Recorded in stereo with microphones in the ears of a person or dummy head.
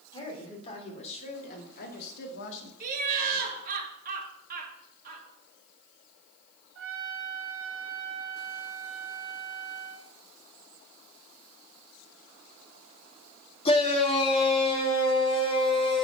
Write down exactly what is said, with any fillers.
Harry, who thought he was shrewd and understood Washington...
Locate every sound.
0.1 s a woman speaking: 30° left (ahead or behind), 3.5 m; by 2.7 s 80° left, 2.0 m
2.8 s laughter: 45° right (ahead or behind), 2.5 m
6.8 s a trumpet: 70° right (ahead or behind), 1.7 m
13.7 s a shout: 35° left (ahead or behind), 1.9 m